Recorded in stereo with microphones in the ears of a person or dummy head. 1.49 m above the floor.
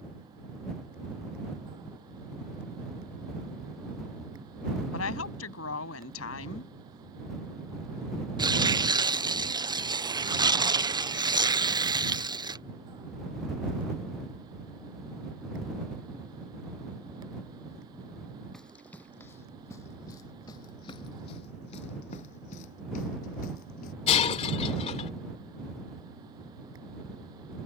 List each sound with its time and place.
4.9 s a woman speaking: 80° left
8.4 s tearing paper: 20° right (ahead or behind)
18.5 s running footsteps: 5° left (ahead or behind); by 23.9 s 50° left (ahead or behind)
24.1 s breaking glass: 35° left (ahead or behind)